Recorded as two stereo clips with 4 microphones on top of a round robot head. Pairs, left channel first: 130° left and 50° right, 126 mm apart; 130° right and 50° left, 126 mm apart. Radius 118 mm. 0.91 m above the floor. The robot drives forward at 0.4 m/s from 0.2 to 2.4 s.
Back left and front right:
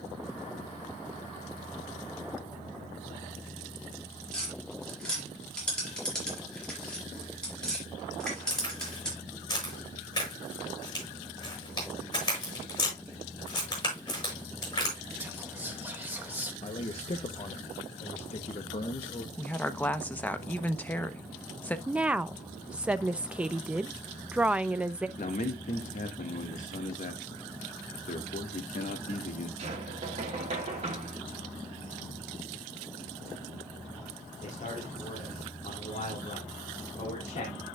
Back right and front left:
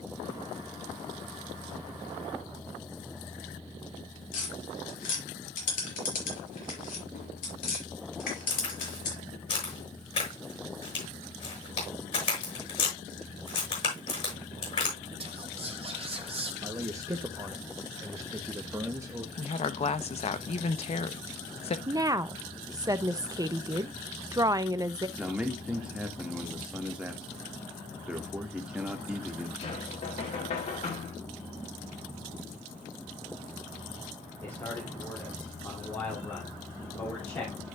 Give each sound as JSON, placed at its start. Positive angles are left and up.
{"t": 4.3, "sound": "tapping", "azimuth_deg": -145, "distance_m": 4.5}
{"t": 8.5, "sound": "a crack", "azimuth_deg": -175, "distance_m": 5.5}
{"t": 15.2, "sound": "whispering", "azimuth_deg": 25, "distance_m": 0.9}
{"t": 16.6, "sound": "a man speaking", "azimuth_deg": 110, "distance_m": 0.9}
{"t": 19.4, "sound": "a woman speaking", "azimuth_deg": -155, "distance_m": 0.9}
{"t": 21.9, "sound": "a woman speaking", "azimuth_deg": 20, "distance_m": 0.6}
{"t": 25.2, "sound": "a man speaking", "azimuth_deg": 130, "distance_m": 1.9}
{"t": 29.6, "sound": "knocking", "azimuth_deg": -95, "distance_m": 2.5}
{"t": 34.4, "sound": "a man speaking", "azimuth_deg": 165, "distance_m": 3.0}